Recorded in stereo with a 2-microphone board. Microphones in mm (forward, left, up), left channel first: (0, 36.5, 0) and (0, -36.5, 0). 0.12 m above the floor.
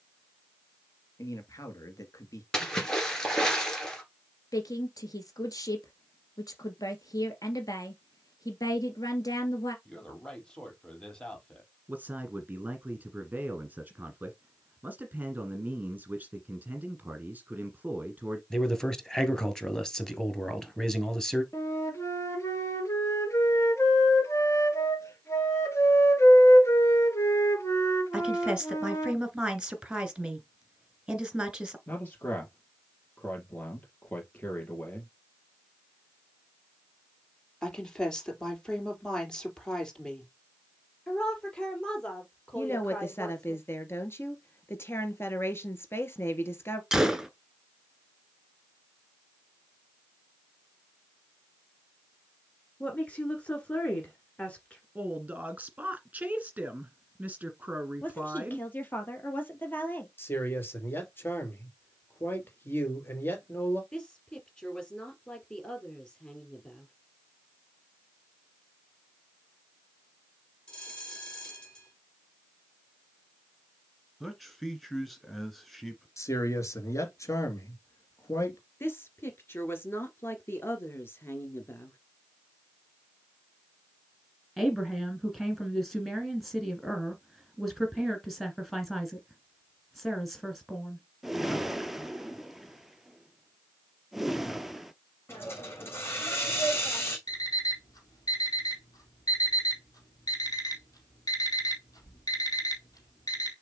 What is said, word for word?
I need a powder that could be... Speaking to his good ship, which could both hear and obey, he bade it run down the way. You're the right sort for this outfit. What side would be likely to prevail in such conflict must depend on the means which the contending parties could employ toward... They were the first agriculturalists of the Old World, raising all the cert... I confess that my frame of mind surprised me, and as much as... Not a scrap, cried Blount, quite carried away. I confess that my frame of mind surprised me. Hurrah for Karamazov! You know what the setup is there, don't you? The Terran Federation Space Navy discovered... What makes you look so flurried? Asked old dog Spot. Chased him, Mister Crow replied. Was it he killed your father, or was it the valet? Serious and yet charming. Quite you, and yet no lo... This picture was not like the others hanging about. Such features as sheep. Serious and yet charming. Quite... This picture was not like the others hanging about. Abraham, who came from the Sumerian city of Ur, was prepared to sacrifice Isaac, Sarah's firstborn.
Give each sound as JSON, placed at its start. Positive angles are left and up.
{"t": 1.2, "sound": "a man speaking", "side_deg": 50, "distance_m": 2.0}
{"t": 2.5, "sound": "a splash", "side_deg": 10, "distance_m": 2.5}
{"t": 4.5, "sound": "a woman speaking", "side_deg": 55, "distance_m": 2.0}
{"t": 9.8, "sound": "a man speaking", "side_deg": 10, "distance_m": 4.0}
{"t": 11.9, "sound": "a man speaking", "side_deg": -25, "distance_m": 1.4}
{"t": 18.5, "sound": "a man speaking", "side_deg": 5, "distance_m": 1.8}
{"t": 21.5, "sound": "a flute", "side_deg": 40, "distance_m": 2.0}
{"t": 28.1, "sound": "a woman speaking", "side_deg": -10, "distance_m": 1.9}
{"t": 31.9, "sound": "a man speaking", "side_deg": 20, "distance_m": 2.5}
{"t": 37.6, "sound": "a woman speaking", "side_deg": 10, "distance_m": 3.5}
{"t": 41.1, "sound": "a woman speaking", "side_deg": 10, "distance_m": 4.0}
{"t": 42.5, "sound": "a woman speaking", "side_deg": 35, "distance_m": 2.0}
{"t": 46.9, "sound": "a gunshot", "side_deg": -5, "distance_m": 1.1}
{"t": 52.8, "sound": "a woman speaking", "side_deg": 20, "distance_m": 1.6}
{"t": 55.0, "sound": "a woman speaking", "side_deg": -20, "distance_m": 1.6}
{"t": 58.0, "sound": "a woman speaking", "side_deg": 25, "distance_m": 2.5}
{"t": 60.2, "sound": "a man speaking", "side_deg": 30, "distance_m": 3.0}
{"t": 63.9, "sound": "a woman speaking", "side_deg": 10, "distance_m": 3.5}
{"t": 70.7, "sound": "a bell", "side_deg": 10, "distance_m": 3.5}
{"t": 74.2, "sound": "a man speaking", "side_deg": 0, "distance_m": 1.4}
{"t": 76.2, "sound": "a man speaking", "side_deg": 45, "distance_m": 2.5}
{"t": 78.8, "sound": "a woman speaking", "side_deg": 35, "distance_m": 1.8}
{"t": 84.6, "sound": "a woman speaking", "side_deg": 0, "distance_m": 1.7}
{"t": 91.2, "sound": "a whoosh", "side_deg": -5, "distance_m": 0.7}
{"t": 95.3, "sound": "a hiss", "side_deg": 35, "distance_m": 3.0}
{"t": 97.3, "sound": "an alarm clock", "side_deg": 55, "distance_m": 2.0}